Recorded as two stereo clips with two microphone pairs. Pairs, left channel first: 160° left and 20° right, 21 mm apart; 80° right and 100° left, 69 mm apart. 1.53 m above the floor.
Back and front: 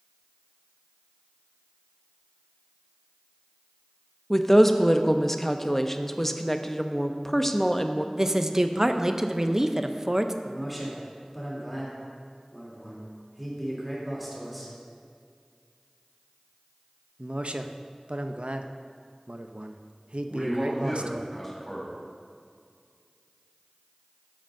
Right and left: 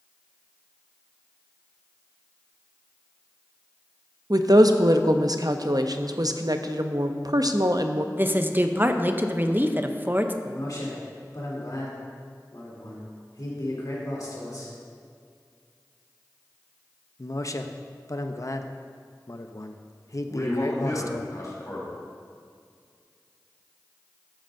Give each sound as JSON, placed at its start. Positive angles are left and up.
{"t": 4.3, "sound": "a woman speaking", "azimuth_deg": 75, "distance_m": 0.5}
{"t": 8.2, "sound": "a woman speaking", "azimuth_deg": 40, "distance_m": 0.5}
{"t": 10.4, "sound": "a man speaking", "azimuth_deg": -110, "distance_m": 3.0}
{"t": 17.2, "sound": "a man speaking", "azimuth_deg": -45, "distance_m": 0.5}
{"t": 20.3, "sound": "a man speaking", "azimuth_deg": -120, "distance_m": 3.0}